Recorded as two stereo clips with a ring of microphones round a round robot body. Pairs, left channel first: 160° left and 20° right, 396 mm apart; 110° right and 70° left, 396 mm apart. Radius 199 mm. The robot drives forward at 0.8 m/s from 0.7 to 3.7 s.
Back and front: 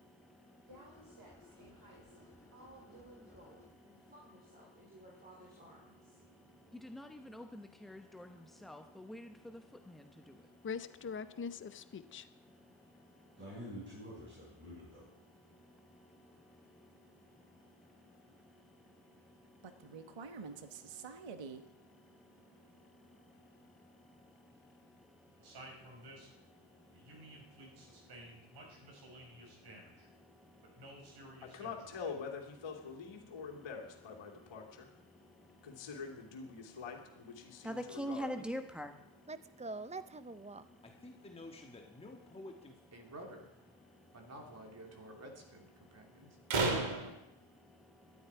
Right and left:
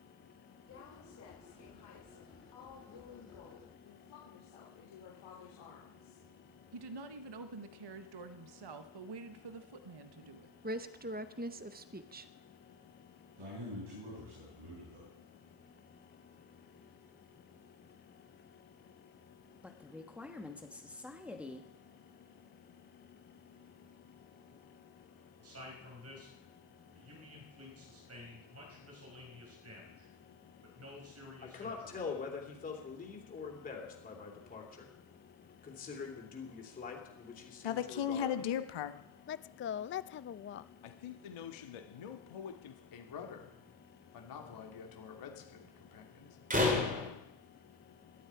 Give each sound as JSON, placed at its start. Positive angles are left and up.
{"t": 0.6, "sound": "a woman speaking", "azimuth_deg": -55, "distance_m": 4.0}
{"t": 6.7, "sound": "a woman speaking", "azimuth_deg": 70, "distance_m": 0.9}
{"t": 10.6, "sound": "a woman speaking", "azimuth_deg": 120, "distance_m": 0.6}
{"t": 13.4, "sound": "a man speaking", "azimuth_deg": 40, "distance_m": 5.5}
{"t": 19.6, "sound": "a woman speaking", "azimuth_deg": -20, "distance_m": 1.1}
{"t": 25.4, "sound": "a man speaking", "azimuth_deg": 10, "distance_m": 5.5}
{"t": 31.4, "sound": "a man speaking", "azimuth_deg": 180, "distance_m": 3.0}
{"t": 37.6, "sound": "a woman speaking", "azimuth_deg": -110, "distance_m": 1.3}
{"t": 39.3, "sound": "a woman speaking", "azimuth_deg": -80, "distance_m": 0.5}
{"t": 40.8, "sound": "a man speaking", "azimuth_deg": -125, "distance_m": 1.3}
{"t": 42.9, "sound": "a man speaking", "azimuth_deg": -75, "distance_m": 3.0}
{"t": 46.5, "sound": "a door slam", "azimuth_deg": -5, "distance_m": 2.5}